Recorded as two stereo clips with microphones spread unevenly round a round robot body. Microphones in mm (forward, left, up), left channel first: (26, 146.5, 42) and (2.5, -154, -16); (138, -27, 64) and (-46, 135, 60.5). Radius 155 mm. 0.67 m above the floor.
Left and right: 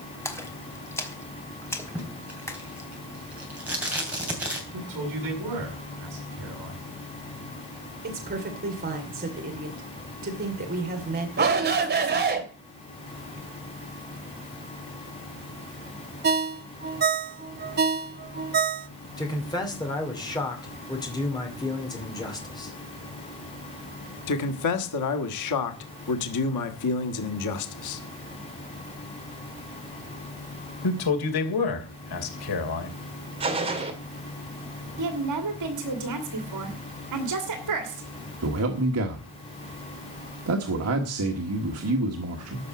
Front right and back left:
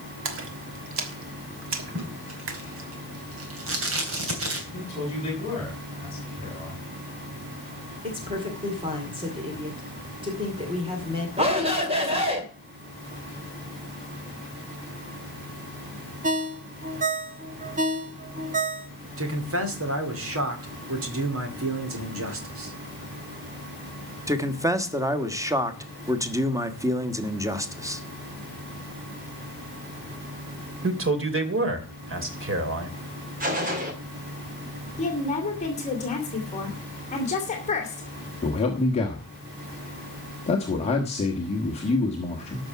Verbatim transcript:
Who told you they were? Asked Caroline. It's perfectly fine, said the idiot, to think that we have met. To confess that I was shocked were to do my feelings an injustice. To confess that I was shocked were to do my feelings an injustice. Who told you they were? Asked Caroline. You have never been to a dance before, and just at first. You'll help me God. That's what I'd say to you if you was Marshall.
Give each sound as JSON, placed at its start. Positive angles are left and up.
{"t": 0.2, "sound": "a splash", "azimuth_deg": 170, "distance_m": 1.3}
{"t": 1.9, "sound": "tape being pulled", "azimuth_deg": 180, "distance_m": 3.0}
{"t": 4.7, "sound": "a man speaking", "azimuth_deg": -110, "distance_m": 7.5}
{"t": 8.0, "sound": "a woman speaking", "azimuth_deg": -150, "distance_m": 2.0}
{"t": 11.4, "sound": "a shout", "azimuth_deg": -150, "distance_m": 2.5}
{"t": 16.2, "sound": "a ringtone", "azimuth_deg": -155, "distance_m": 0.6}
{"t": 19.2, "sound": "a man speaking", "azimuth_deg": 165, "distance_m": 2.5}
{"t": 24.3, "sound": "a man speaking", "azimuth_deg": 65, "distance_m": 1.5}
{"t": 30.8, "sound": "a man speaking", "azimuth_deg": 105, "distance_m": 2.5}
{"t": 33.4, "sound": "a gunshot", "azimuth_deg": -165, "distance_m": 1.9}
{"t": 35.0, "sound": "a woman speaking", "azimuth_deg": -105, "distance_m": 3.0}
{"t": 38.4, "sound": "a man speaking", "azimuth_deg": -105, "distance_m": 1.5}